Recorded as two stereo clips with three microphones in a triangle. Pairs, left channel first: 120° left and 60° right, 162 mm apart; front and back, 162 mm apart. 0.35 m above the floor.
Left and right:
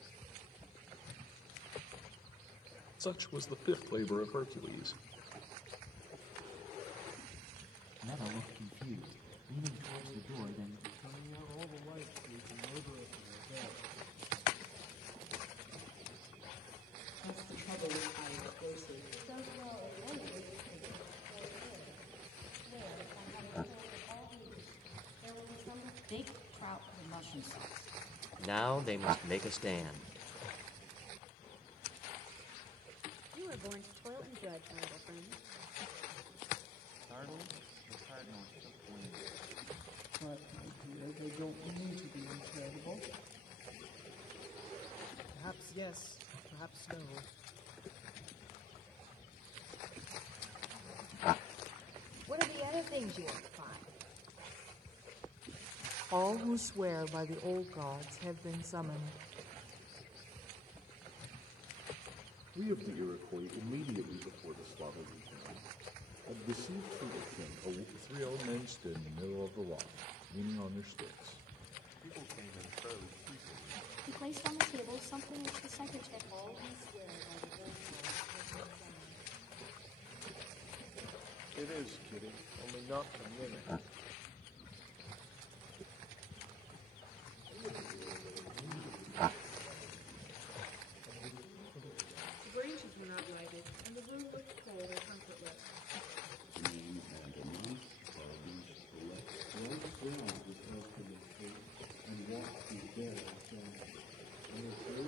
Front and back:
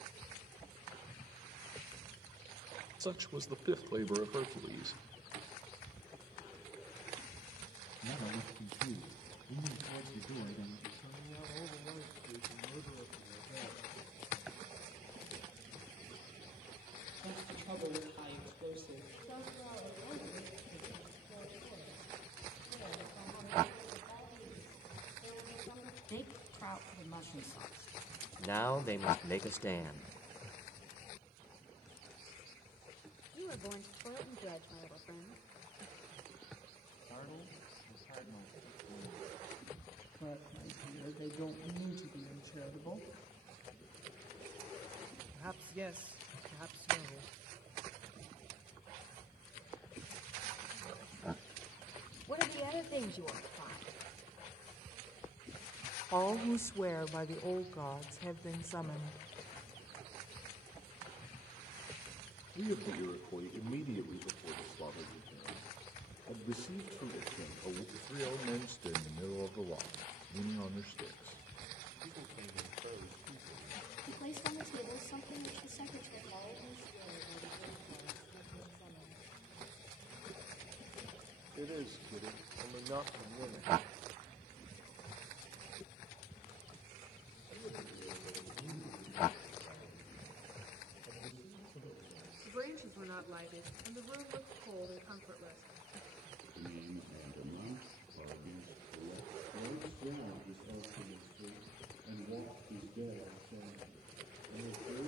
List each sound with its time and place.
3.0 s a man speaking: 145° left, 0.9 m
8.0 s a man speaking: 20° left, 2.5 m
11.0 s a man speaking: 50° left, 2.5 m
17.2 s a woman speaking: 120° left, 9 m
19.1 s a woman speaking: 45° left, 7.5 m
26.1 s a woman speaking: 70° left, 3.5 m
28.4 s a man speaking: 40° left, 0.8 m
33.3 s a woman speaking: 15° right, 0.9 m
37.1 s a man speaking: 15° left, 2.5 m
40.2 s a woman speaking: 65° left, 2.5 m
45.3 s a man speaking: 110° left, 0.9 m
52.3 s a woman speaking: 20° right, 1.2 m
56.1 s a woman speaking: 40° right, 0.8 m
62.5 s a man speaking: 10° right, 1.9 m
67.9 s a man speaking: 60° right, 0.8 m
72.0 s a man speaking: 170° right, 1.2 m
74.1 s a woman speaking: 30° left, 2.5 m
76.3 s a woman speaking: 45° left, 6.5 m
81.5 s a man speaking: 145° right, 1.0 m
87.5 s a man speaking: 50° left, 9 m
92.5 s a woman speaking: 105° left, 3 m
96.5 s a man speaking: 165° left, 5 m
99.5 s a man speaking: 125° left, 6 m